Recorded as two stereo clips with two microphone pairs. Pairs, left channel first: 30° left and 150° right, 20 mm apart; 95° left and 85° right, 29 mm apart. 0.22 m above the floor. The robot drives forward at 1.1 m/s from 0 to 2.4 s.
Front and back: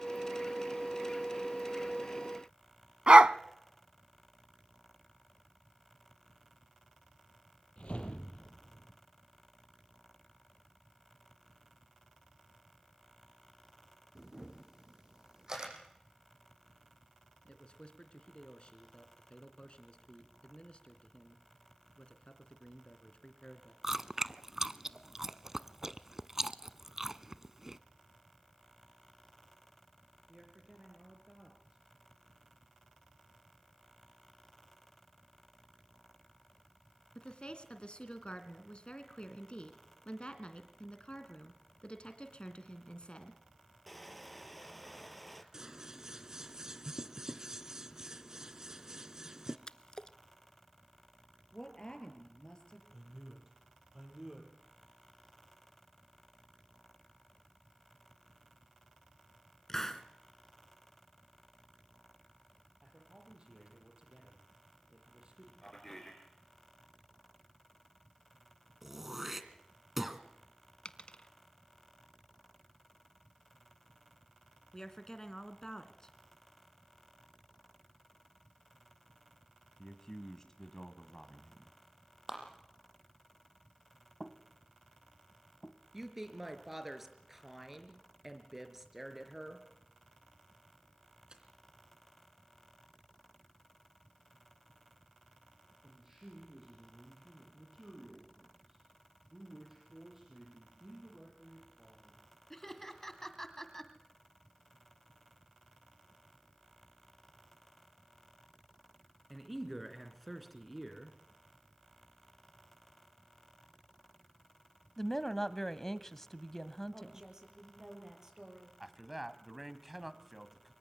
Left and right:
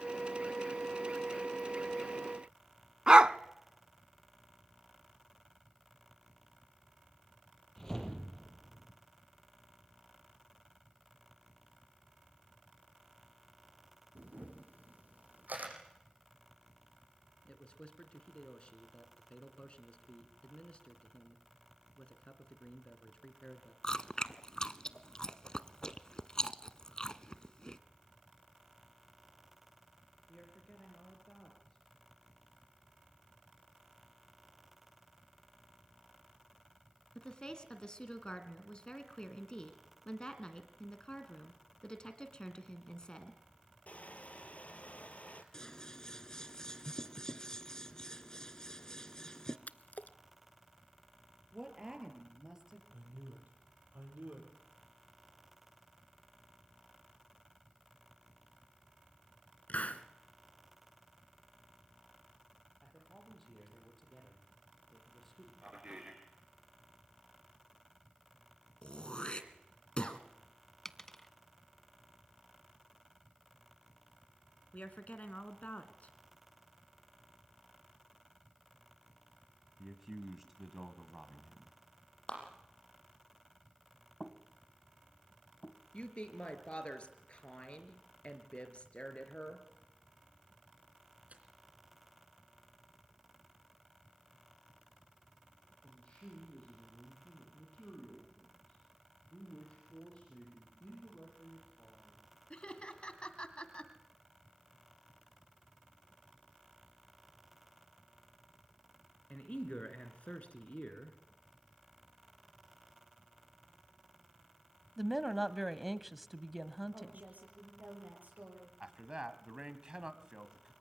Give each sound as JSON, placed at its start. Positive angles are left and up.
{"t": 3.1, "sound": "a dog barking", "azimuth_deg": -135, "distance_m": 0.6}
{"t": 7.8, "sound": "a whoosh", "azimuth_deg": 20, "distance_m": 3.0}
{"t": 14.2, "sound": "a camera shutter", "azimuth_deg": -90, "distance_m": 7.0}
{"t": 17.4, "sound": "a man speaking", "azimuth_deg": 50, "distance_m": 2.5}
{"t": 23.8, "sound": "chewing", "azimuth_deg": 150, "distance_m": 0.7}
{"t": 30.3, "sound": "a woman speaking", "azimuth_deg": 160, "distance_m": 3.5}
{"t": 37.1, "sound": "a woman speaking", "azimuth_deg": 40, "distance_m": 2.5}
{"t": 43.9, "sound": "crushing", "azimuth_deg": 125, "distance_m": 2.0}
{"t": 45.5, "sound": "scissors", "azimuth_deg": 155, "distance_m": 0.9}
{"t": 49.7, "sound": "a splash", "azimuth_deg": 85, "distance_m": 0.5}
{"t": 51.5, "sound": "a woman speaking", "azimuth_deg": -15, "distance_m": 5.0}
{"t": 52.9, "sound": "a man speaking", "azimuth_deg": -80, "distance_m": 8.0}
{"t": 59.7, "sound": "a hiss", "azimuth_deg": 105, "distance_m": 1.9}
{"t": 62.8, "sound": "a man speaking", "azimuth_deg": 175, "distance_m": 8.0}
{"t": 65.6, "sound": "a man speaking", "azimuth_deg": -45, "distance_m": 4.5}
{"t": 68.8, "sound": "throat clearing", "azimuth_deg": 140, "distance_m": 1.8}
{"t": 70.8, "sound": "a dropped coin", "azimuth_deg": 25, "distance_m": 1.0}
{"t": 74.7, "sound": "a woman speaking", "azimuth_deg": 90, "distance_m": 2.0}
{"t": 79.8, "sound": "a man speaking", "azimuth_deg": -10, "distance_m": 1.6}
{"t": 82.3, "sound": "a clap", "azimuth_deg": 145, "distance_m": 7.0}
{"t": 84.2, "sound": "knocking", "azimuth_deg": 115, "distance_m": 1.0}
{"t": 85.9, "sound": "a woman speaking", "azimuth_deg": 135, "distance_m": 3.5}
{"t": 91.3, "sound": "tearing paper", "azimuth_deg": -105, "distance_m": 3.0}
{"t": 95.8, "sound": "a man speaking", "azimuth_deg": 145, "distance_m": 8.0}
{"t": 102.5, "sound": "laughter", "azimuth_deg": 95, "distance_m": 1.8}
{"t": 109.3, "sound": "a man speaking", "azimuth_deg": 125, "distance_m": 2.5}
{"t": 115.0, "sound": "a woman speaking", "azimuth_deg": 0, "distance_m": 1.0}
{"t": 116.9, "sound": "a woman speaking", "azimuth_deg": -85, "distance_m": 6.5}
{"t": 118.8, "sound": "a man speaking", "azimuth_deg": -75, "distance_m": 1.7}